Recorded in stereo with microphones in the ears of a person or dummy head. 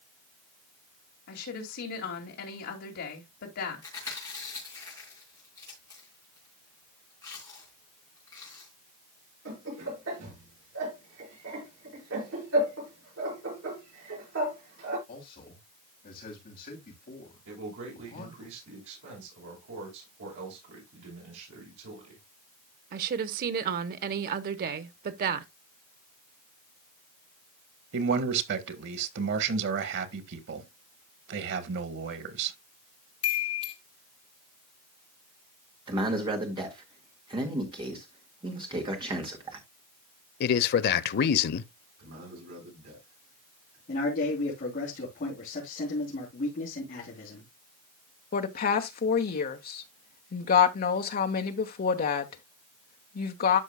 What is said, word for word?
I should have seen it on any other day, but that. Also, as has been said before, it will greatly increase the expense of our courts or else greatly diminish their utility. I should have seen it on any other day, but that. In one respect at least, the Martians are a happy people. They have no lawyers. The man is rather deaf, and in any case, we must take our chance of that. It is for that reason. The man is rather deaf. In our day, we have progressed to a point where such sentiments mark weakness and atavism. For the past four years, and God knows how many before that, you've got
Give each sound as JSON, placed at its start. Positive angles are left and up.
{"t": 1.3, "sound": "a woman speaking", "side_deg": 50, "distance_m": 3.0}
{"t": 3.8, "sound": "chewing", "side_deg": 10, "distance_m": 4.0}
{"t": 9.4, "sound": "laughter", "side_deg": -80, "distance_m": 7.0}
{"t": 15.1, "sound": "a man speaking", "side_deg": 35, "distance_m": 6.0}
{"t": 17.4, "sound": "a man speaking", "side_deg": -80, "distance_m": 5.0}
{"t": 22.9, "sound": "a woman speaking", "side_deg": -45, "distance_m": 1.0}
{"t": 27.9, "sound": "a man speaking", "side_deg": -60, "distance_m": 1.6}
{"t": 33.2, "sound": "a chime", "side_deg": 25, "distance_m": 1.2}
{"t": 35.9, "sound": "a man speaking", "side_deg": -30, "distance_m": 2.0}
{"t": 40.4, "sound": "a man speaking", "side_deg": 65, "distance_m": 0.7}
{"t": 42.0, "sound": "a man speaking", "side_deg": -80, "distance_m": 7.0}
{"t": 43.9, "sound": "a man speaking", "side_deg": 35, "distance_m": 4.0}
{"t": 48.3, "sound": "a woman speaking", "side_deg": 40, "distance_m": 1.1}